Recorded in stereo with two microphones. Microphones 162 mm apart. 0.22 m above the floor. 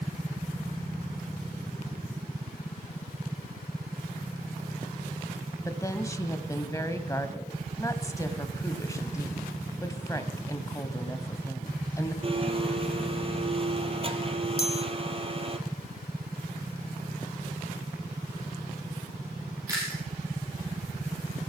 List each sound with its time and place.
5.7 s a woman speaking: 20° left (ahead or behind), 1.0 m
12.2 s a blender: 35° right (ahead or behind), 1.5 m
14.6 s a chime: 80° left, 1.4 m
19.7 s chewing: 20° right (ahead or behind), 9 m